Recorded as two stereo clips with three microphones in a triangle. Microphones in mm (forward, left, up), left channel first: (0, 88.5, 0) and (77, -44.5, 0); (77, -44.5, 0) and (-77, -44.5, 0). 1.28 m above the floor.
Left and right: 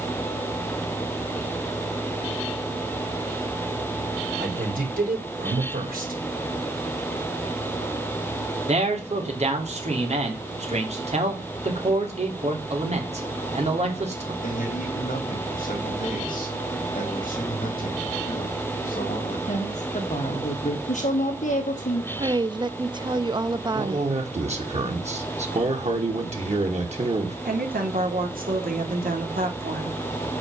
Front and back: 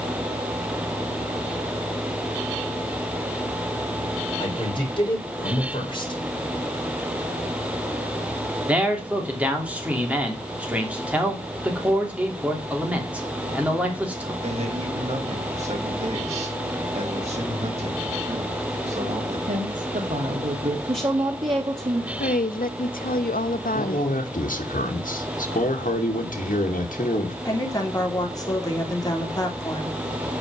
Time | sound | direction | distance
4.4 | a man speaking | 60° right | 4 m
8.7 | a man speaking | 100° right | 3 m
14.4 | a man speaking | 135° left | 4 m
19.5 | a woman speaking | 155° left | 2.5 m
20.9 | a woman speaking | 130° left | 1.6 m
22.2 | a woman speaking | straight ahead | 0.8 m
23.8 | a man speaking | 20° right | 2 m
27.4 | a woman speaking | 65° right | 3 m